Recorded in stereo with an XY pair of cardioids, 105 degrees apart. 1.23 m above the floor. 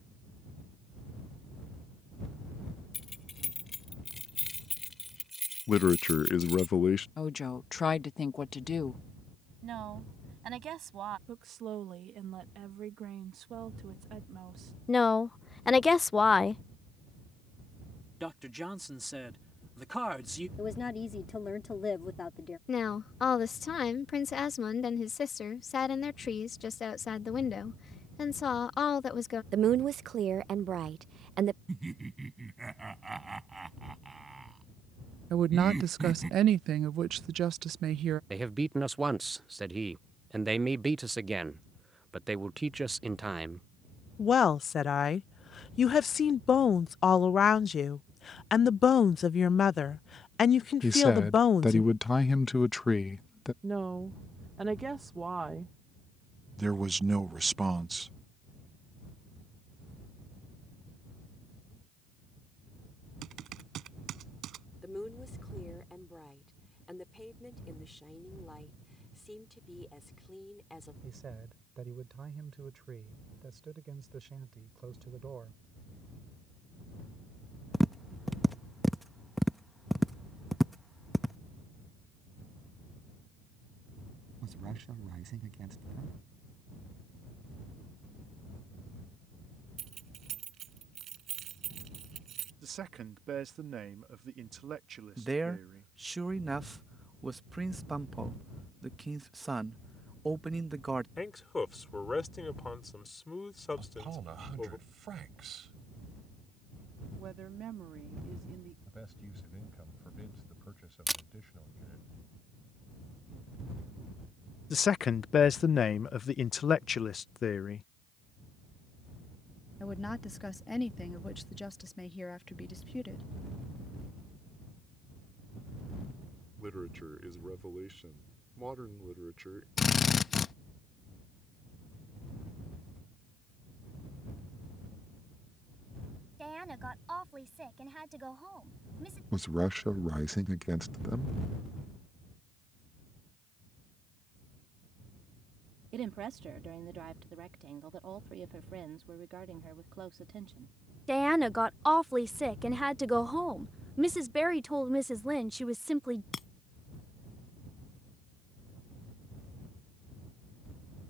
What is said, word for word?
Literature is revelation. Ojo tried to think what to do. No, and I guess why. Cook slowly and let every grain swell to its utmost. No, and I guess why. Doctor Johnson said, the cards you... It was not easy to learn to live without the deer. Now, all this time, Prince Asmund and his sister sat in their trees just outside the window and saw all that was going. The moon was clear and bright, and the... I would not discuss anything of which the justice may hear. They have beaten us once, said he, and they may beat us again, but they will teach us in time. Well, said I, you have seen bones all around you, and the bones of your mother, and you can he feel the bones. He said that he would tie him to a tree. That no, and I guess why. There was no response. The moon was clear and bright, and the pavement in the shining light seemed to be as clean as a... He said that he would tie him to a tree that stood against the shanty close to the door. Was Russia rising against them? The second bears the name of the intellectualist there, theory. Sure enough, was Prince Pampo, the king's son, opening the garden. Hank's hoofs were resting upon some smooth substance. Upon a hundred over francs. Whether memory is in the... The best use of income forbids the purchase of an additional unit. The second bears the name of the intellectualist theory. I would not discuss anything of which the justice may hereafter be disputed. Literature is revelation. Modern literature... Diana got awfully sick and had to go home. Missus Was Russia rising against them? It impressed her during the drive to the rectangle that all three of her friends were regarding her with close attention. Diana got awfully sick and had to go home. Missus Barry told Missus Lynn she was simply...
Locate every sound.
2.9 s keys jangling: 40° left; by 6.7 s 20° right
5.7 s a man speaking: 50° left
7.2 s a woman speaking: 40° left
9.6 s a woman speaking: 65° right
11.3 s a woman speaking: 70° right
14.9 s a woman speaking: 25° left
18.2 s a man speaking: 5° right
20.6 s a woman speaking: 35° left
22.7 s a woman speaking: 50° left
29.5 s a woman speaking: 60° right
31.7 s laughter: 20° right
35.3 s a woman speaking: 70° right
38.3 s a man speaking: 20° right
44.2 s a woman speaking: 45° left
50.8 s a man speaking: 20° left
53.6 s a woman speaking: 25° right
56.6 s a man speaking: 20° right
63.2 s typing on a keyboard: 70° right
64.8 s a woman speaking: 10° left
71.0 s a man speaking: 40° right
77.7 s tapping: straight ahead
84.4 s a man speaking: 65° right
89.8 s keys jangling: 65° right
92.6 s a man speaking: 55° right
95.2 s a man speaking: 20° right
101.2 s a man speaking: 20° left
103.8 s a man speaking: 60° right
107.2 s a woman speaking: 70° right
108.8 s a man speaking: 5° right
111.1 s a camera shutter: 5° right
114.7 s a man speaking: 45° left
119.8 s a woman speaking: 15° left
126.6 s a man speaking: 15° right
129.8 s a drill: 40° left
136.4 s a woman speaking: 15° right
139.3 s a man speaking: straight ahead
145.9 s a woman speaking: 60° right
151.1 s a woman speaking: 5° right
156.3 s breaking glass: 30° left